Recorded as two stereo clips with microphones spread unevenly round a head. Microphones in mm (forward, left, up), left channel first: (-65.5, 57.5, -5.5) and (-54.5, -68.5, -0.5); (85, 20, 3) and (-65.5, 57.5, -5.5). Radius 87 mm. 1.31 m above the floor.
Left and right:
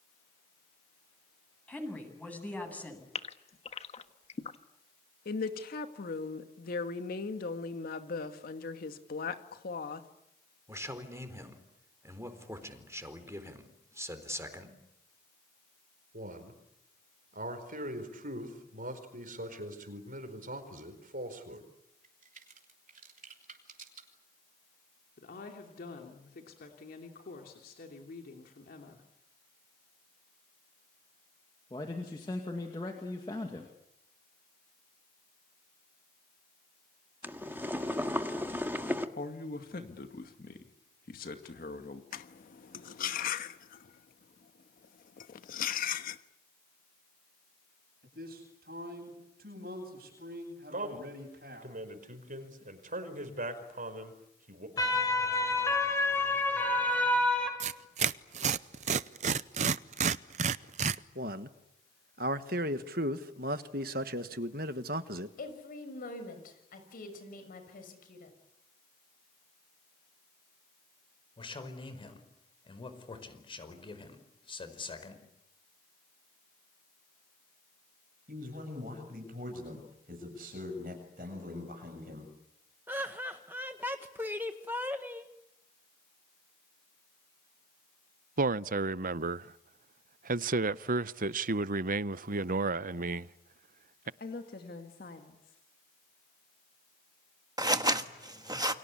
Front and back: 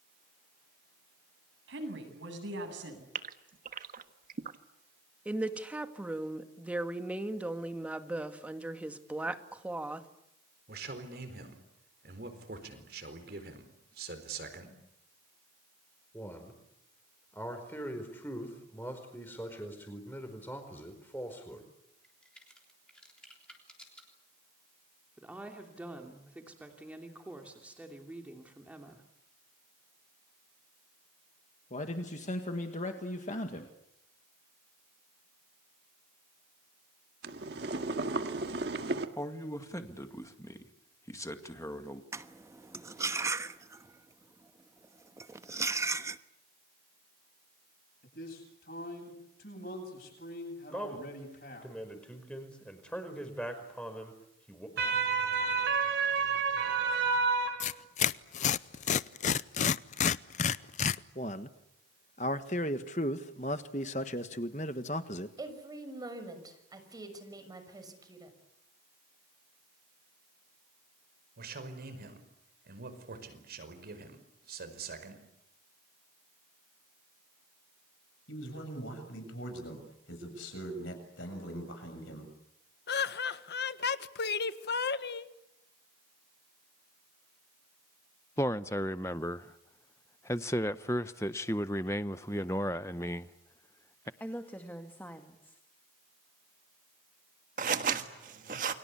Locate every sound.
1.7 s a woman speaking: 175° left, 8.5 m
3.1 s a gasp: 135° left, 1.5 m
5.2 s a woman speaking: 85° left, 2 m
10.7 s a man speaking: 155° right, 4.5 m
16.1 s a man speaking: 95° right, 4.5 m
22.0 s a crack: 100° right, 3.5 m
25.2 s a woman speaking: 85° left, 3 m
31.7 s a man speaking: 25° left, 2 m
37.2 s boiling: 160° right, 1.7 m
39.2 s a man speaking: 60° left, 2 m
42.1 s cutlery clinking: 95° left, 1.2 m
48.0 s a man speaking: 55° right, 9.5 m
50.7 s a man speaking: 100° right, 4.5 m
54.8 s a siren: 155° left, 5.5 m; by 57.5 s straight behind, 5.5 m
57.6 s tearing paper: 55° right, 0.5 m
61.1 s a man speaking: 70° right, 1.4 m
65.4 s a woman speaking: 100° left, 6.5 m
71.4 s a man speaking: 145° left, 5 m
78.3 s a man speaking: 40° right, 7 m
82.9 s laughter: 5° right, 1.4 m
88.4 s a man speaking: 90° right, 0.5 m
94.2 s a woman speaking: 65° left, 2 m
97.6 s scissors: 145° right, 1.5 m